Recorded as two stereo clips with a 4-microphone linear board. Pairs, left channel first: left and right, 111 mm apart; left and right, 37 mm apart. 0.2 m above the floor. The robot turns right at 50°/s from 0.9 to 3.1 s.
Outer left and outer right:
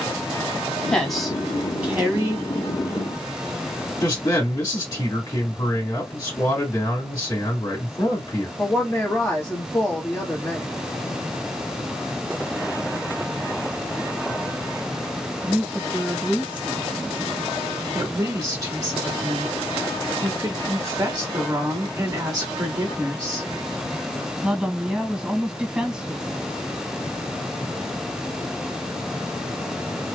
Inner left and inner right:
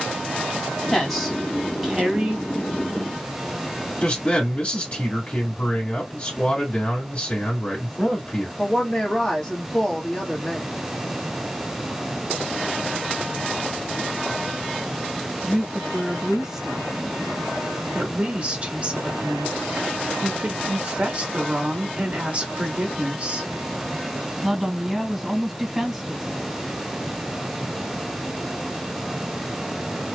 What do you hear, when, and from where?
0.9 s a woman speaking: 5° left (ahead or behind), 1.0 m; by 2.5 s 20° right (ahead or behind), 1.0 m
4.0 s a man speaking: 35° left (ahead or behind), 1.9 m
8.6 s a woman speaking: 25° left (ahead or behind), 1.1 m
15.4 s a woman speaking: 15° right (ahead or behind), 1.6 m
17.9 s a woman speaking: 35° right (ahead or behind), 1.8 m
24.4 s a woman speaking: 5° right (ahead or behind), 1.3 m